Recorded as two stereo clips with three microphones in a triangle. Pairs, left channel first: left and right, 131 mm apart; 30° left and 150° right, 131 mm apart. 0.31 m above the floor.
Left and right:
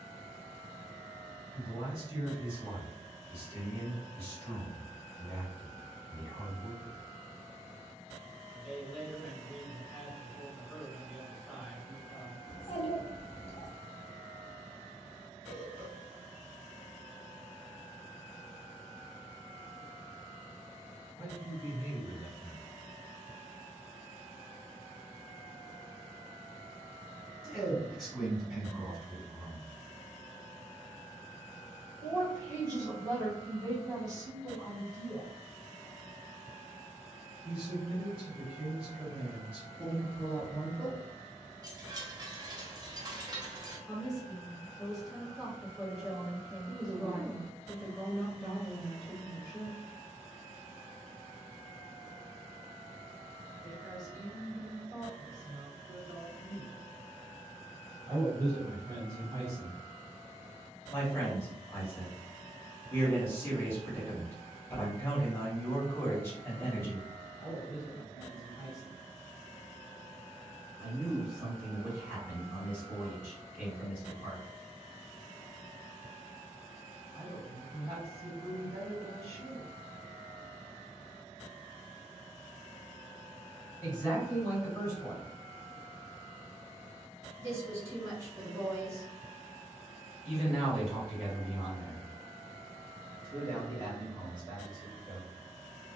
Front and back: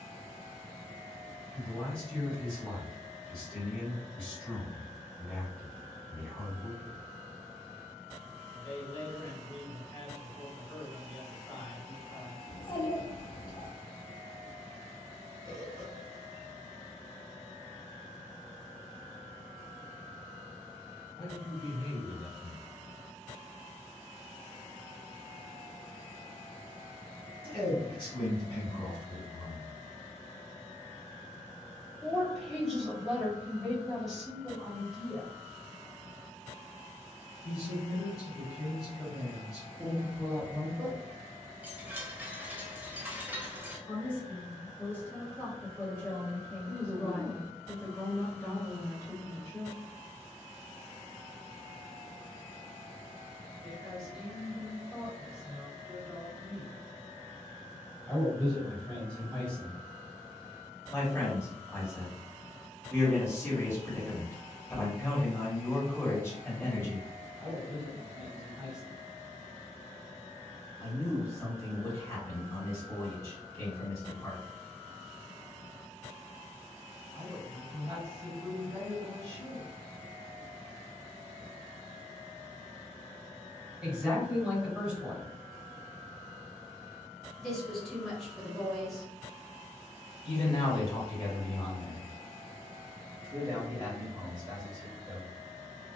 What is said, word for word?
The last year of his life, Justinian was strong and active, and he hung with it. A day later, and read the passage of what we heard on the other side. Uh, How did you behave in that night? Ted, exclaimed Pencroft with a groan. Four pages of letter conveyed not a single idea. He submitted to the king's commands only to pull out one foot. On this evening, it was ten o'clock before the gentleman came with his bride. He was alone, with the grown-up Donald and I taking the ship. It has even been thoughtless enough to adopt me. I will visit my friends in Iceland. My friends, I said, we are in a serious predicament, but I'm counting on your courage and energy. I will visit my friends in Iceland. I knew something would happen on this voyage, came from Mister Parker. I don't know, perhaps it will be better that I should. Exactly like the first one. This was too much for the boys. Even now they talk together beyond there. Flew down the avenue home as fast as he could go.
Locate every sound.
1.5 s a man speaking: 100° left, 1.1 m
8.5 s a man speaking: 5° right, 1.3 m
12.5 s a child speaking: 75° left, 0.8 m
15.4 s a bird: 85° right, 0.7 m
21.1 s a man speaking: 35° left, 1.1 m
27.4 s a man speaking: straight ahead, 1.7 m
32.0 s a woman speaking: 60° right, 1.4 m
37.4 s a man speaking: 15° right, 1.7 m
39.8 s a woman speaking: 145° left, 0.9 m
41.6 s a chime: 85° right, 0.6 m
43.9 s a woman speaking: 10° right, 1.1 m
46.7 s a woman speaking: 10° right, 1.1 m
53.6 s a woman speaking: 65° right, 1.3 m
58.1 s a man speaking: 55° right, 1.6 m
60.9 s a man speaking: 65° left, 1.0 m
67.4 s a man speaking: 130° left, 1.1 m
70.8 s a man speaking: 15° right, 1.8 m
77.1 s a woman speaking: 85° right, 1.8 m
83.8 s a man speaking: 135° left, 1.5 m
87.4 s a woman speaking: 55° right, 1.1 m
90.2 s a man speaking: straight ahead, 1.4 m
93.2 s a man speaking: 120° right, 1.3 m